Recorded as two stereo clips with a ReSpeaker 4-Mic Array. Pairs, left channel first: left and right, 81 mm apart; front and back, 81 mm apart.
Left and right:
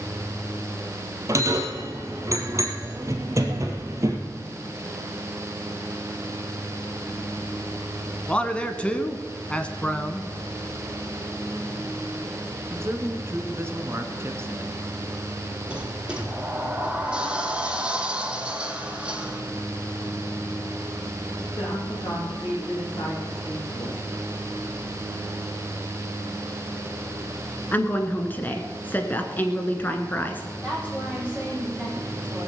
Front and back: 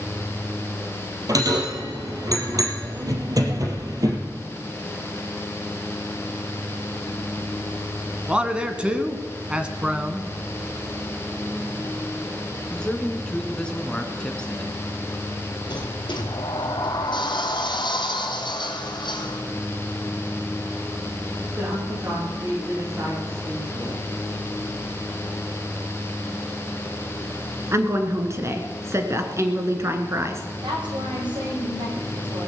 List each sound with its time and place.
1.3 s a bell: 140° right, 2.5 m
8.3 s a man speaking: 135° left, 1.0 m
12.7 s a man speaking: 70° right, 1.4 m
15.7 s a sliding door: 10° right, 1.7 m
21.6 s a woman speaking: 130° left, 7.5 m
27.7 s a woman speaking: 150° left, 1.6 m
30.6 s a woman speaking: 165° left, 6.5 m